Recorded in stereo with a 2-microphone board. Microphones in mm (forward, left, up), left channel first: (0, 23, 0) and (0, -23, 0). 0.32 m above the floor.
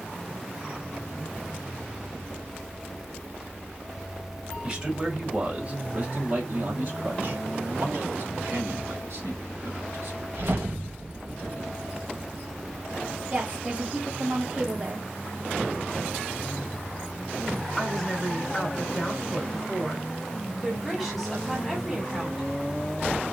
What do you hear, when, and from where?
4.6 s a man speaking: 15° right (ahead or behind), 1.7 m; by 10.2 s 70° right (ahead or behind), 3.5 m
10.3 s a whoosh: 65° right (ahead or behind), 2 m
13.3 s a woman speaking: 30° right (ahead or behind), 1.6 m
17.8 s a woman speaking: centre (ahead or behind), 1.6 m
20.6 s a woman speaking: centre (ahead or behind), 1.7 m